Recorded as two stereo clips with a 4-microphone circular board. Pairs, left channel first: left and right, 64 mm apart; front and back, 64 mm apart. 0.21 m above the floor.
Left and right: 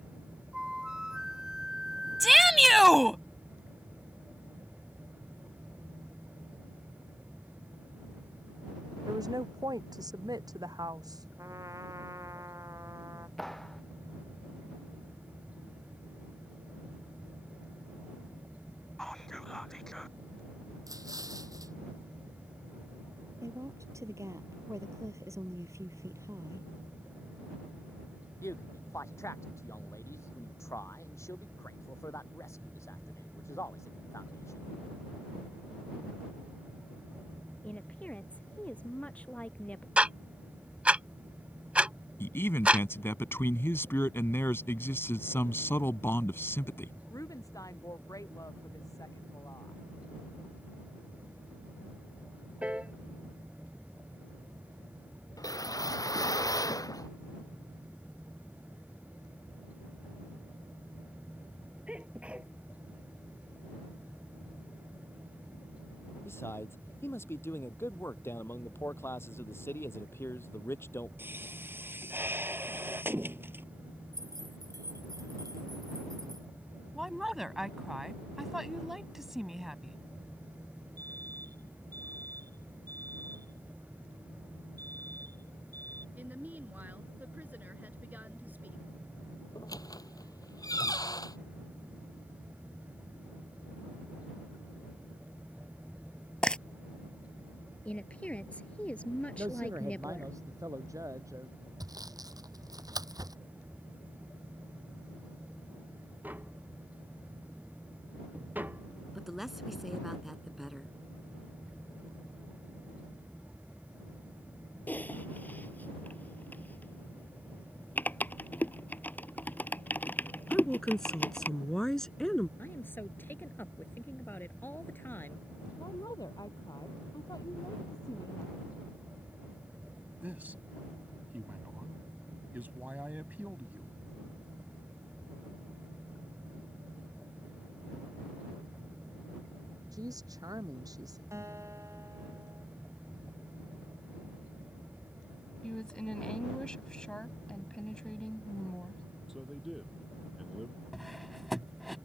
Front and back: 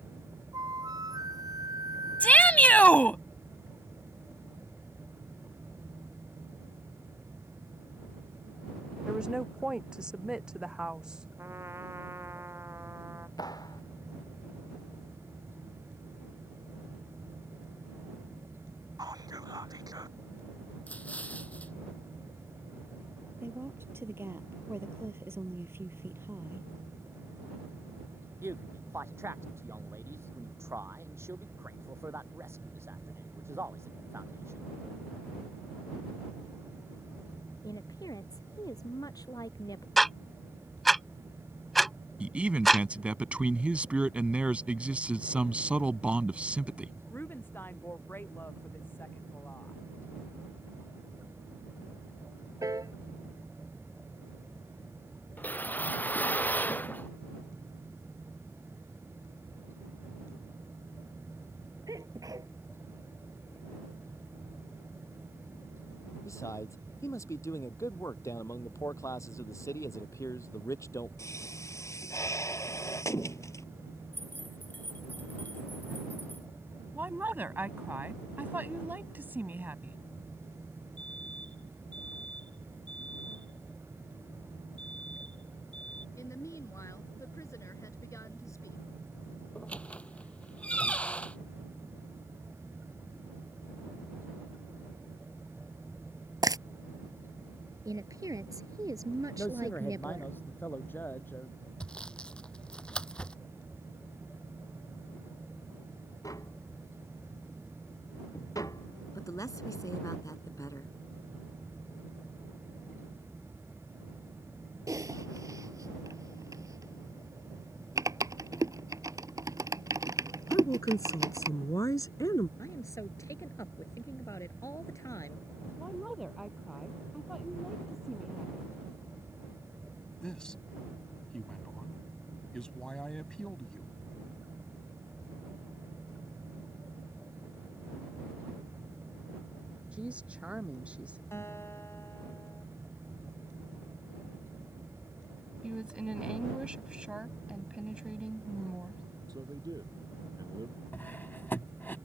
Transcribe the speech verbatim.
Damn you! There was no point to submit to the house. They walked to the gap where the cliff is only a few feet high. You find attractive to young ladies who try, and she'll be grateful for that rescue this afternoon, which is always a good foundation. In appearance, he is much like Nibble. He even fancied that between his spirit and theirs existed some subtle bond of sympathy. Rubinstein bore great love for this second hurrah. Besides, he must be doing a good work down among the poor classes of the city, as it appears the rich don't... Why, Mother, I cried. I thought you liked to see me happy. In the meanwhile, the prisoner had begun to speak. In appearance, he is much no like Nibbler. No sooner had Minos, the fellow judge, of... But the less we say about that, the better. I will consult some wise animal. I am so taken up with thinking about it all the time. My mother, I cried. I thought you liked to see me happy. This, he went on, is why I appeal to you. She's charming, she said. He was in an anguish of sharp and penetrating remorse. So they did, and lived.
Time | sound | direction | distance
0.5 | a flute | 170° right | ?
2.2 | a shout | straight ahead | ?
9.1 | a woman speaking | 100° right | ?
11.4 | a trumpet | 130° right | ?
13.4 | a clap | 5° left | ?
19.0 | whispering | 175° left | ?
20.9 | an explosion | 65° right | ?
23.4 | a woman speaking | 130° right | ?
28.4 | a man speaking | 135° left | ?
37.6 | a woman speaking | 20° left | ?
40.0 | ticking | 85° right | ?
42.2 | a man speaking | 120° left | ?
47.1 | a woman speaking | 60° left | ?
52.6 | a piano | 160° right | ?
55.4 | a whoosh | 65° left | ?
61.9 | a sneeze | 160° right | ?
66.2 | a man speaking | 40° left | ?
71.2 | a pop | 35° right | ?
74.1 | keys jangling | 60° right | ?
77.0 | a woman speaking | 170° right | ?
81.0 | a fire alarm | 70° right | ?
86.2 | a woman speaking | 30° right | ?
89.5 | a squeak | 70° left | ?
96.4 | frying | 165° left | ?
97.8 | a woman speaking | 160° left | ?
99.4 | a man speaking | 55° right | ?
101.8 | sawing | 75° right | ?
106.2 | tapping | 25° right | ?
109.2 | a woman speaking | 5° right | ?
114.9 | typing on a keyboard | 150° left | ?
120.5 | a woman speaking | 10° left | ?
122.6 | a woman speaking | 35° left | ?
125.8 | a woman speaking | 95° left | ?
130.2 | a man speaking | 60° right | ?
139.9 | a woman speaking | 110° right | ?
141.3 | a guitar | 45° right | ?
145.6 | a woman speaking | 140° left | ?
149.3 | a man speaking | 170° right | ?
150.9 | cutlery clinking | straight ahead | ?